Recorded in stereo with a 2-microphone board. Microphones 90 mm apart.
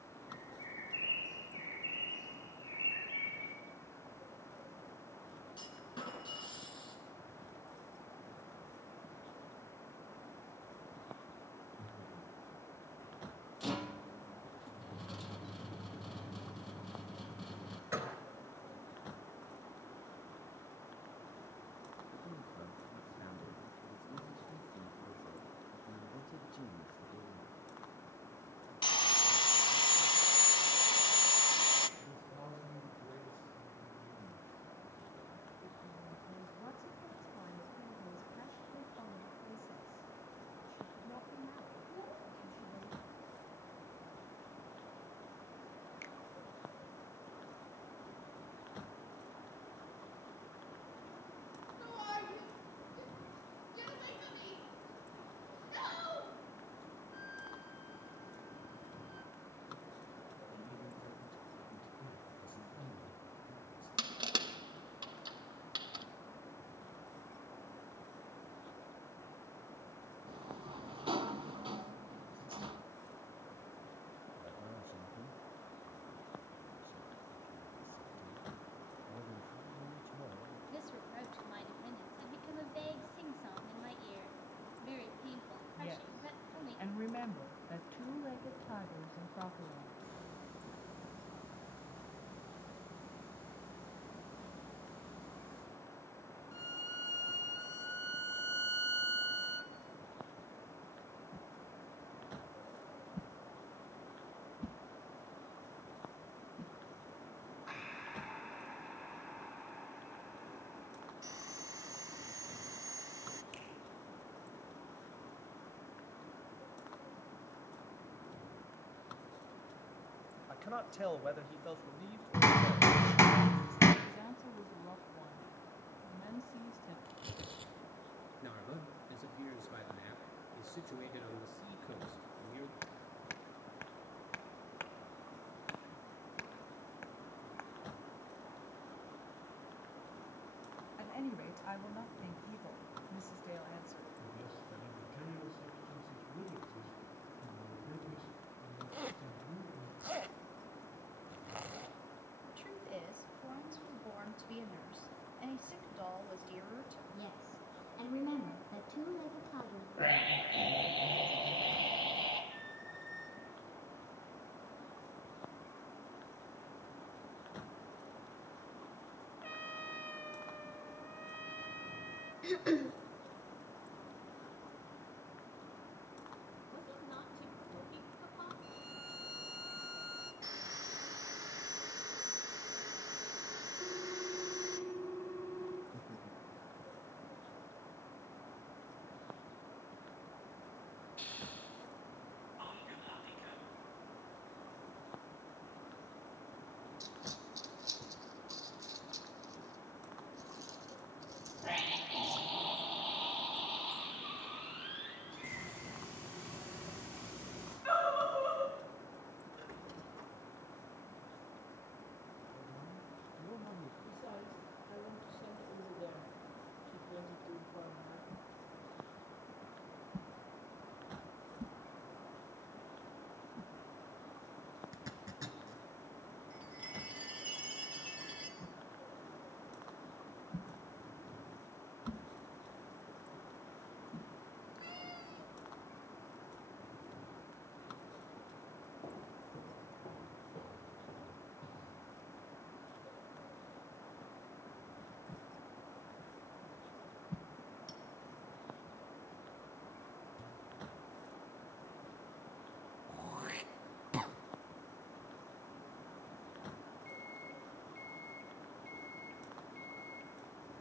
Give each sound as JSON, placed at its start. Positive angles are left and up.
{"t": 0.3, "sound": "a bird", "side_deg": 40, "distance_m": 3.0}
{"t": 5.6, "sound": "a clunk", "side_deg": 60, "distance_m": 4.0}
{"t": 11.8, "sound": "laughter", "side_deg": 65, "distance_m": 9.0}
{"t": 13.6, "sound": "a rattle", "side_deg": 0, "distance_m": 2.5}
{"t": 17.9, "sound": "a door slam", "side_deg": -25, "distance_m": 3.0}
{"t": 22.1, "sound": "a man speaking", "side_deg": 60, "distance_m": 2.5}
{"t": 28.8, "sound": "sawing", "side_deg": 65, "distance_m": 0.6}
{"t": 32.0, "sound": "a man speaking", "side_deg": 20, "distance_m": 7.0}
{"t": 36.3, "sound": "a man speaking", "side_deg": 35, "distance_m": 1.5}
{"t": 41.9, "sound": "a child speaking", "side_deg": 75, "distance_m": 4.5}
{"t": 46.0, "sound": "a finger snap", "side_deg": 30, "distance_m": 0.8}
{"t": 51.8, "sound": "a shout", "side_deg": 45, "distance_m": 4.5}
{"t": 57.1, "sound": "a flute", "side_deg": -15, "distance_m": 2.0}
{"t": 60.5, "sound": "a man speaking", "side_deg": 70, "distance_m": 5.0}
{"t": 64.0, "sound": "crushing", "side_deg": -60, "distance_m": 0.8}
{"t": 70.3, "sound": "a sliding door", "side_deg": -70, "distance_m": 0.5}
{"t": 74.4, "sound": "a man speaking", "side_deg": -25, "distance_m": 1.0}
{"t": 80.7, "sound": "a woman speaking", "side_deg": -5, "distance_m": 1.9}
{"t": 85.8, "sound": "a woman speaking", "side_deg": 20, "distance_m": 1.4}
{"t": 90.0, "sound": "a hiss", "side_deg": 15, "distance_m": 7.5}
{"t": 96.5, "sound": "a violin", "side_deg": 30, "distance_m": 2.0}
{"t": 101.3, "sound": "a whoosh", "side_deg": -5, "distance_m": 1.0}
{"t": 107.7, "sound": "breathing", "side_deg": 0, "distance_m": 1.3}
{"t": 111.2, "sound": "sawing", "side_deg": -40, "distance_m": 0.7}
{"t": 113.5, "sound": "a finger snap", "side_deg": 5, "distance_m": 7.0}
{"t": 120.5, "sound": "a man speaking", "side_deg": 0, "distance_m": 1.2}
{"t": 122.3, "sound": "hammering", "side_deg": 30, "distance_m": 1.3}
{"t": 124.0, "sound": "a woman speaking", "side_deg": 30, "distance_m": 1.5}
{"t": 127.0, "sound": "tearing paper", "side_deg": -80, "distance_m": 2.0}
{"t": 128.4, "sound": "a man speaking", "side_deg": 35, "distance_m": 3.0}
{"t": 132.8, "sound": "hammering", "side_deg": 25, "distance_m": 0.8}
{"t": 141.0, "sound": "a woman speaking", "side_deg": 30, "distance_m": 1.7}
{"t": 144.2, "sound": "a man speaking", "side_deg": -5, "distance_m": 5.5}
{"t": 148.9, "sound": "a zipper", "side_deg": -20, "distance_m": 0.7}
{"t": 152.5, "sound": "a woman speaking", "side_deg": -15, "distance_m": 1.5}
{"t": 157.1, "sound": "a woman speaking", "side_deg": 45, "distance_m": 3.0}
{"t": 160.0, "sound": "a scream", "side_deg": 60, "distance_m": 4.0}
{"t": 162.5, "sound": "a squeak", "side_deg": 5, "distance_m": 1.8}
{"t": 169.4, "sound": "a trumpet", "side_deg": 20, "distance_m": 1.4}
{"t": 172.4, "sound": "throat clearing", "side_deg": 5, "distance_m": 1.2}
{"t": 176.7, "sound": "a woman speaking", "side_deg": 65, "distance_m": 2.5}
{"t": 178.6, "sound": "a violin", "side_deg": -10, "distance_m": 1.4}
{"t": 180.4, "sound": "sawing", "side_deg": -40, "distance_m": 1.3}
{"t": 183.8, "sound": "a ringtone", "side_deg": 30, "distance_m": 2.5}
{"t": 185.9, "sound": "laughter", "side_deg": 35, "distance_m": 5.5}
{"t": 191.2, "sound": "a hiss", "side_deg": 20, "distance_m": 0.7}
{"t": 192.6, "sound": "whispering", "side_deg": -25, "distance_m": 2.5}
{"t": 197.0, "sound": "a dropped coin", "side_deg": -40, "distance_m": 1.4}
{"t": 201.6, "sound": "a scream", "side_deg": 10, "distance_m": 7.5}
{"t": 205.4, "sound": "frying", "side_deg": 20, "distance_m": 9.5}
{"t": 207.8, "sound": "a scream", "side_deg": 20, "distance_m": 2.5}
{"t": 209.5, "sound": "a squeak", "side_deg": -35, "distance_m": 2.5}
{"t": 212.5, "sound": "a man speaking", "side_deg": 65, "distance_m": 3.5}
{"t": 214.0, "sound": "a woman speaking", "side_deg": 65, "distance_m": 7.5}
{"t": 218.3, "sound": "a whoosh", "side_deg": -50, "distance_m": 1.7}
{"t": 224.9, "sound": "a zipper", "side_deg": -40, "distance_m": 1.7}
{"t": 226.5, "sound": "a chime", "side_deg": -15, "distance_m": 3.0}
{"t": 228.6, "sound": "a whoosh", "side_deg": 65, "distance_m": 3.5}
{"t": 234.5, "sound": "a cat meowing", "side_deg": -65, "distance_m": 1.3}
{"t": 239.0, "sound": "footsteps", "side_deg": 65, "distance_m": 9.0}
{"t": 245.3, "sound": "a whoosh", "side_deg": 10, "distance_m": 1.3}
{"t": 247.9, "sound": "a clink", "side_deg": 50, "distance_m": 2.0}
{"t": 250.4, "sound": "a pop", "side_deg": 50, "distance_m": 3.0}
{"t": 253.1, "sound": "throat clearing", "side_deg": -15, "distance_m": 0.9}
{"t": 257.1, "sound": "a microwave", "side_deg": 10, "distance_m": 1.5}